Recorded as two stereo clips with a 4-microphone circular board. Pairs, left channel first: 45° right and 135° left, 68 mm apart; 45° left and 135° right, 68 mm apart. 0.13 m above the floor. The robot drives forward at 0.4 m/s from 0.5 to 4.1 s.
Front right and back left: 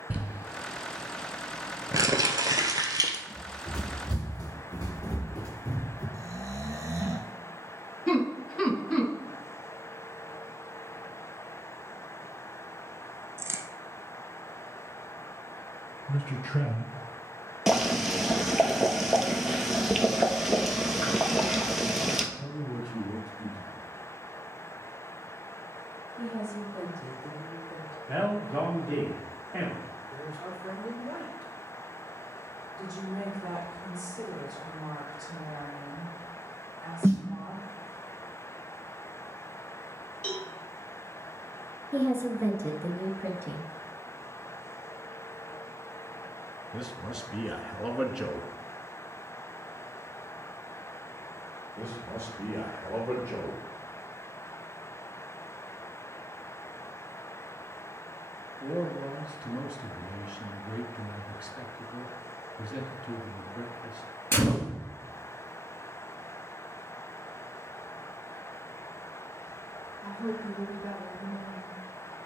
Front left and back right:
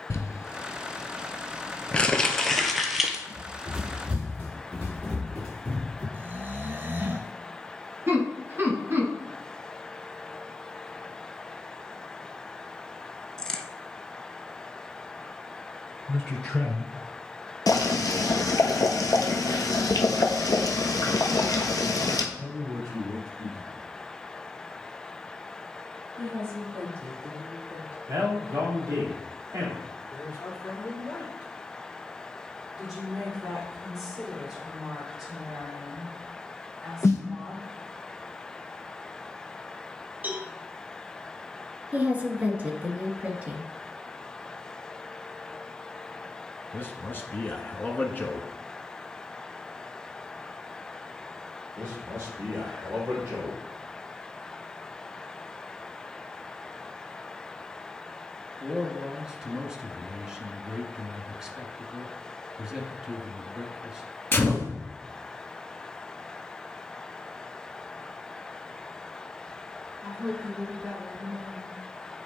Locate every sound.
0.1 s crumpling: 70° left, 0.8 m; by 3.2 s 140° left, 1.1 m
3.3 s running footsteps: 135° left, 3 m; by 6.0 s straight behind, 5.5 m
6.1 s snoring: 165° left, 0.7 m
8.1 s laughter: 125° right, 1.8 m
13.4 s a crack: 120° left, 0.6 m
16.1 s a man speaking: 5° right, 1.7 m
17.7 s boiling: 50° left, 1.0 m
22.4 s a man speaking: 155° right, 4 m
26.2 s a woman speaking: 175° left, 3 m
28.1 s a man speaking: 175° right, 4 m
30.1 s a man speaking: 85° left, 3.5 m
32.8 s a woman speaking: 150° left, 3.5 m
37.0 s a snare drum: 85° left, 1.7 m
40.2 s a cowbell: 110° right, 1.5 m
41.9 s a woman speaking: 165° left, 1.4 m
46.7 s a man speaking: 60° left, 1.1 m
51.8 s a man speaking: 170° left, 4 m
58.6 s a man speaking: 160° left, 1.3 m
64.3 s a gunshot: straight ahead, 2 m
70.0 s a woman speaking: 155° left, 2.5 m